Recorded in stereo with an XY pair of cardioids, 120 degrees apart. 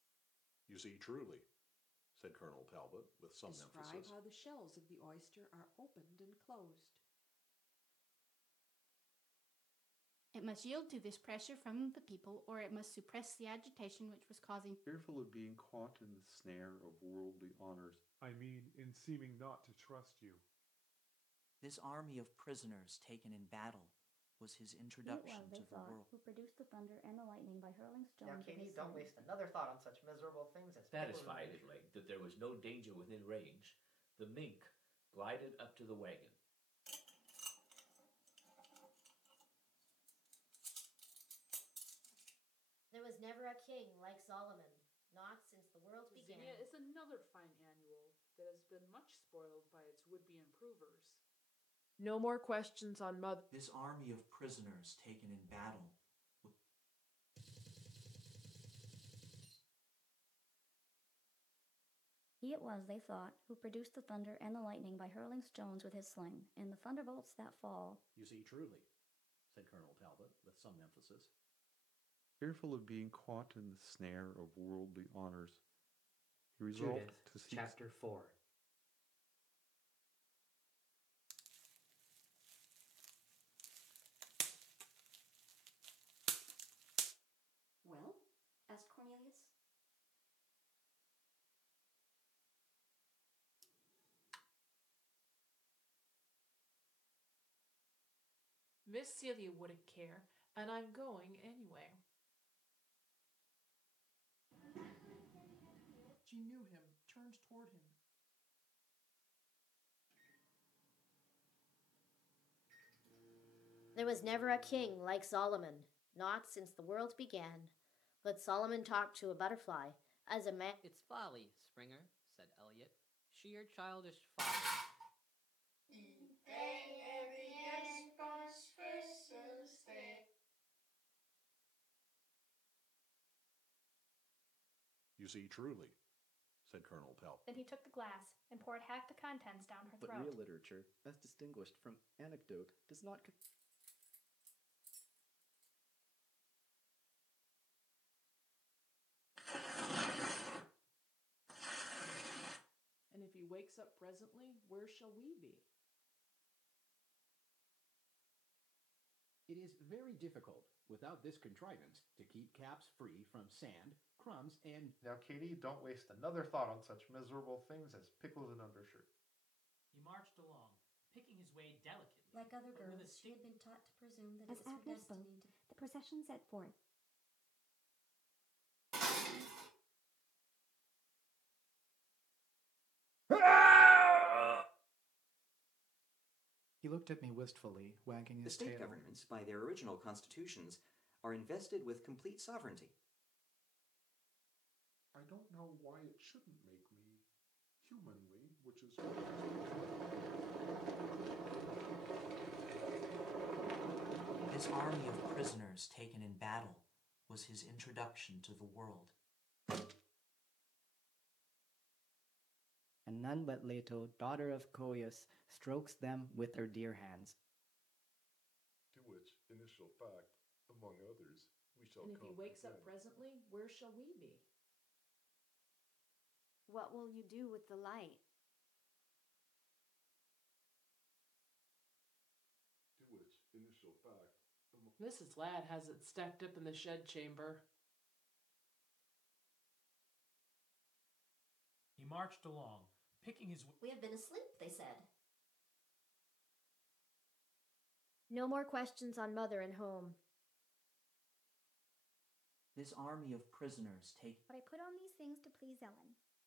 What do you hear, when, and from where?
0.7 s a man speaking: 20° left, 1.0 m
3.5 s a woman speaking: 25° left, 0.8 m
10.3 s a woman speaking: 35° right, 0.8 m
14.9 s a man speaking: straight ahead, 1.1 m
18.2 s a man speaking: 45° right, 0.6 m
21.6 s a man speaking: 10° right, 0.6 m
25.1 s a woman speaking: 65° right, 0.5 m
28.2 s a man speaking: 65° right, 2 m
30.9 s a man speaking: 55° right, 1.8 m
36.9 s cutlery clinking: 40° right, 1.6 m
42.9 s a woman speaking: 65° right, 2 m
46.1 s a woman speaking: 10° left, 1.3 m
52.0 s a woman speaking: 5° left, 0.6 m
53.5 s a man speaking: 65° right, 2.5 m
55.5 s a splash: 65° right, 2.5 m
57.4 s a gunshot: 20° right, 1.3 m
62.4 s a woman speaking: 10° right, 0.6 m
68.2 s a man speaking: 70° right, 0.8 m
72.4 s a man speaking: 50° right, 0.5 m
76.8 s a man speaking: 5° right, 1.3 m
81.3 s a pop: 60° right, 0.6 m
87.8 s a woman speaking: 60° right, 1.7 m
93.6 s a pop: 10° right, 0.6 m
98.9 s a woman speaking: 25° right, 1.4 m
104.5 s a child speaking: 60° right, 1.6 m
106.3 s a woman speaking: 45° right, 1.7 m
110.1 s a microwave: 70° right, 2.5 m
114.0 s a woman speaking: 50° left, 0.6 m
120.8 s a man speaking: 15° right, 0.7 m
124.4 s dishes clattering: 30° right, 1.4 m
125.9 s singing: 70° right, 2.5 m
135.2 s a man speaking: 55° right, 0.5 m
137.5 s a woman speaking: 10° right, 1.4 m
140.0 s a man speaking: 30° right, 0.8 m
143.4 s keys jangling: 70° right, 2.5 m
149.4 s tearing paper: 10° right, 1.1 m
153.1 s a woman speaking: 20° left, 0.8 m
159.5 s a man speaking: 55° right, 0.6 m
165.0 s a man speaking: 5° right, 1.4 m
169.9 s a man speaking: 70° right, 2.5 m
172.3 s a woman speaking: 5° right, 1.4 m
174.5 s a woman speaking: 15° right, 0.6 m
178.9 s dishes clattering: 60° right, 2 m
183.3 s a scream: 50° right, 0.5 m
186.8 s a man speaking: 55° right, 0.8 m
188.4 s a man speaking: 5° left, 1.2 m
195.1 s a man speaking: 70° right, 1.6 m
199.0 s boiling: 60° right, 1.5 m
204.5 s a man speaking: 20° left, 1.5 m
209.7 s a crack: 35° right, 0.7 m
213.1 s a man speaking: 25° right, 0.6 m
218.9 s a man speaking: 10° left, 1.4 m
222.0 s a woman speaking: 40° right, 1.5 m
226.7 s a woman speaking: 65° left, 0.6 m
233.0 s a man speaking: 70° right, 2 m
235.0 s a woman speaking: 35° right, 1.3 m
242.0 s a man speaking: 10° left, 1.5 m
243.8 s a woman speaking: 70° right, 2.5 m
248.3 s a woman speaking: 5° right, 0.5 m
252.8 s a man speaking: 35° right, 1.1 m
254.5 s a woman speaking: 5° right, 0.7 m